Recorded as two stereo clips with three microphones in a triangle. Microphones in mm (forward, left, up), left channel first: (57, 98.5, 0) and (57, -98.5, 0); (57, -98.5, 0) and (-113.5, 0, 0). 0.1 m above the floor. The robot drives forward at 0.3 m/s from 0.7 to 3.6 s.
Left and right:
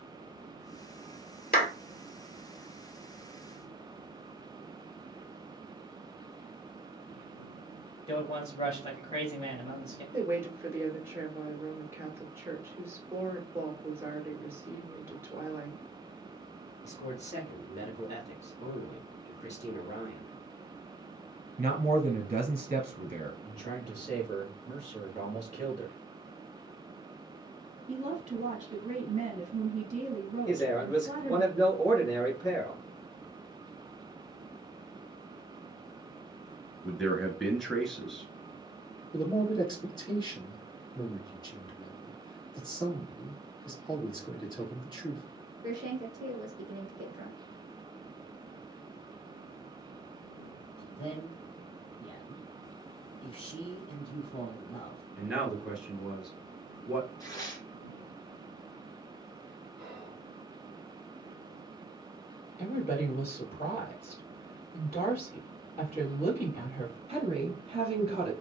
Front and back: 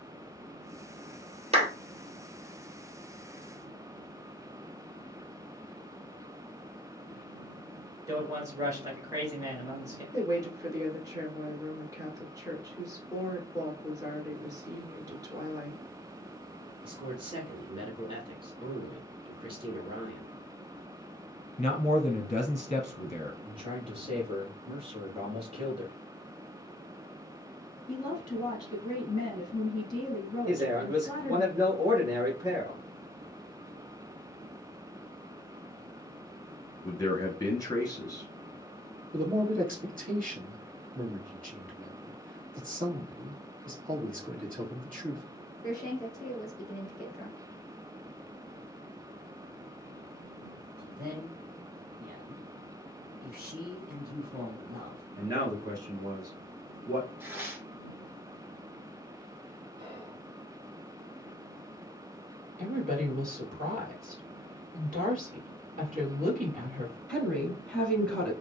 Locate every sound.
1.5 s a clap: 105° left, 1.5 m
8.1 s a man speaking: 95° left, 1.8 m
10.1 s a woman speaking: 155° right, 1.4 m
16.8 s a man speaking: 105° left, 1.6 m
21.6 s a man speaking: 70° right, 1.4 m
23.4 s a man speaking: 135° left, 1.8 m
27.9 s a woman speaking: 85° right, 1.5 m
30.5 s a man speaking: 115° left, 1.6 m
36.8 s a man speaking: straight ahead, 1.2 m
39.1 s a man speaking: 150° left, 1.5 m
45.6 s a woman speaking: 65° right, 1.6 m
50.8 s a man speaking: 145° left, 1.9 m
55.1 s a man speaking: 175° right, 1.2 m
57.2 s tearing paper: 95° left, 0.7 m
59.8 s whispering: straight behind, 1.1 m
62.6 s a woman speaking: 130° left, 2 m
67.1 s a woman speaking: 110° right, 1.7 m